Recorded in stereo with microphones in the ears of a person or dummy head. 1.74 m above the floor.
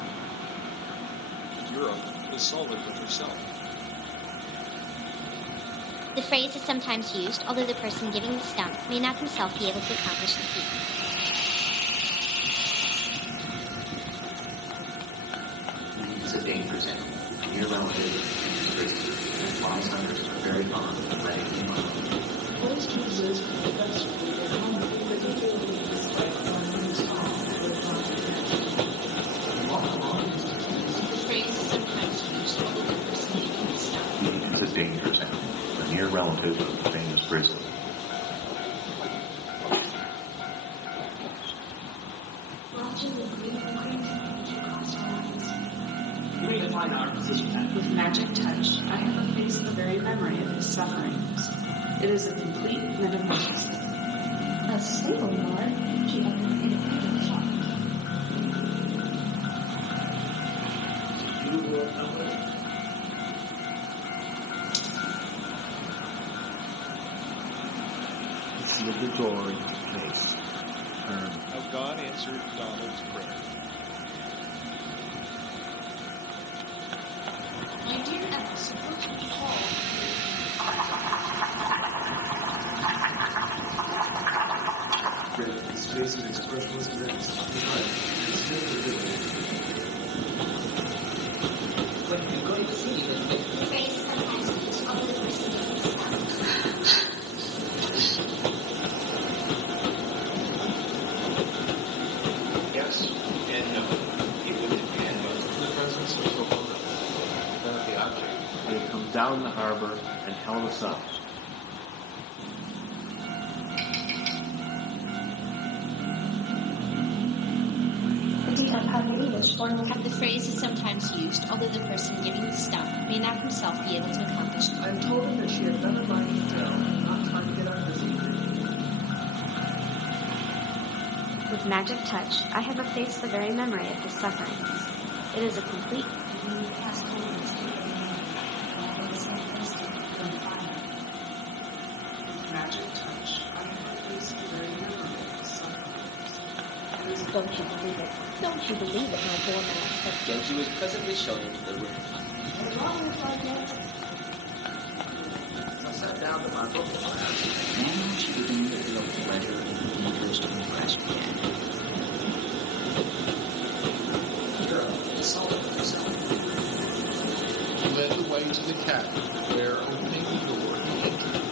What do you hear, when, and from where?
1.6 s a man speaking: 60° left (ahead or behind), 0.9 m
6.2 s a woman speaking: 5° right (ahead or behind), 0.5 m
10.8 s a hiss: 40° left (ahead or behind), 6.5 m
15.9 s a man speaking: 70° right (ahead or behind), 5.5 m
22.5 s a woman speaking: 60° right (ahead or behind), 3 m
24.9 s a woman speaking: 75° left (ahead or behind), 4.5 m
29.5 s a man speaking: 20° left (ahead or behind), 6.5 m
31.1 s a woman speaking: 35° right (ahead or behind), 4.5 m
34.2 s a man speaking: 15° right (ahead or behind), 1.9 m
39.7 s a snare drum: 10° left (ahead or behind), 1.2 m
42.7 s a woman speaking: 55° left (ahead or behind), 5 m
46.4 s a man speaking: 20° left (ahead or behind), 4 m
47.7 s a woman speaking: 55° right (ahead or behind), 3.5 m
53.3 s a snare drum: 10° left (ahead or behind), 1.5 m
54.7 s a woman speaking: 10° right (ahead or behind), 1.0 m
61.1 s a man speaking: 55° left (ahead or behind), 3.5 m
64.7 s a dropped coin: 45° left (ahead or behind), 3.5 m
68.6 s a man speaking: 10° right (ahead or behind), 0.7 m
71.5 s a man speaking: centre (ahead or behind), 0.6 m
77.8 s a woman speaking: 65° left (ahead or behind), 2 m
80.6 s boiling: 20° right (ahead or behind), 3 m
85.3 s a man speaking: 80° right, 6 m
92.1 s a man speaking: 65° right (ahead or behind), 3 m
93.5 s a woman speaking: 75° left (ahead or behind), 7 m
96.3 s breathing: 55° right (ahead or behind), 3 m
102.7 s a man speaking: 45° right (ahead or behind), 4 m
105.5 s a man speaking: 45° left (ahead or behind), 1.1 m
108.7 s a man speaking: 10° left (ahead or behind), 0.8 m
113.8 s tapping: 45° right (ahead or behind), 3.5 m
118.5 s a woman speaking: 15° left (ahead or behind), 1.8 m
120.0 s a woman speaking: 40° left (ahead or behind), 1.4 m
124.8 s a woman speaking: 55° right (ahead or behind), 1.5 m
131.5 s a woman speaking: 5° right (ahead or behind), 0.6 m
136.3 s a woman speaking: 80° right, 5.5 m
142.3 s a woman speaking: 70° left (ahead or behind), 4 m
147.3 s a woman speaking: 30° left (ahead or behind), 0.7 m
150.3 s a man speaking: 5° right (ahead or behind), 1.2 m
152.5 s a woman speaking: 60° left (ahead or behind), 2.0 m
155.8 s a man speaking: 80° left, 1.4 m
157.6 s a man speaking: 65° right (ahead or behind), 1.1 m
164.5 s a man speaking: 80° right, 2.5 m
167.8 s a man speaking: 45° right (ahead or behind), 0.9 m